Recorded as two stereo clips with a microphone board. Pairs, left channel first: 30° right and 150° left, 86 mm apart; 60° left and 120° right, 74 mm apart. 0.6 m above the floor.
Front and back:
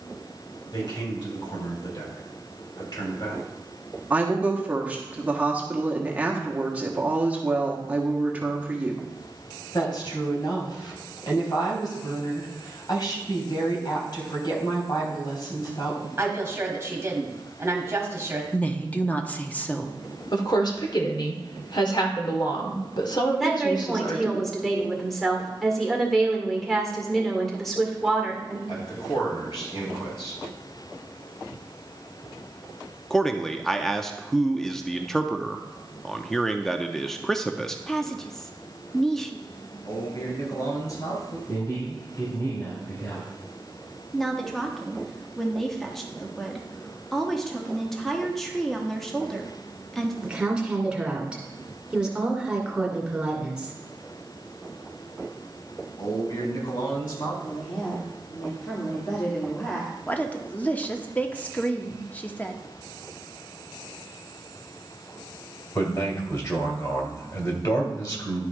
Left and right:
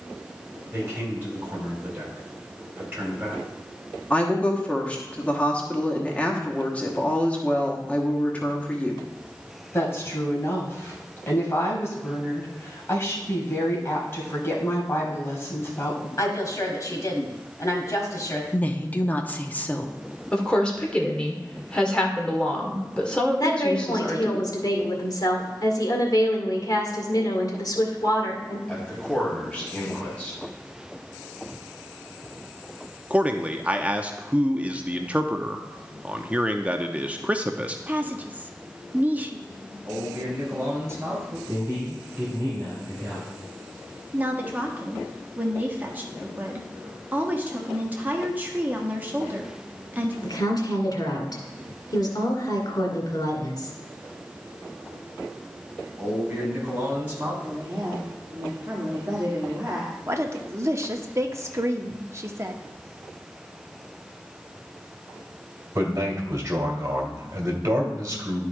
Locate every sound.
0.7 s a man speaking: 55° right, 3.5 m
4.1 s a woman speaking: 105° left, 1.2 m
9.7 s a woman speaking: 5° left, 3 m
16.2 s a woman speaking: 85° left, 1.5 m
18.5 s a woman speaking: 20° left, 0.8 m
20.3 s a woman speaking: 15° right, 1.7 m
23.4 s a woman speaking: 55° left, 1.9 m
28.7 s a man speaking: 10° right, 4.5 m
33.1 s a man speaking: 105° right, 0.6 m
37.9 s a woman speaking: 105° right, 0.7 m
39.8 s a man speaking: 70° right, 4 m
41.5 s a man speaking: 70° right, 3.5 m
44.1 s a woman speaking: 110° right, 1.1 m
50.2 s a woman speaking: 70° left, 2 m
56.0 s a man speaking: 55° right, 4 m
57.4 s a woman speaking: 70° right, 1.6 m
60.1 s a woman speaking: 95° right, 0.9 m
65.8 s a man speaking: 70° right, 2 m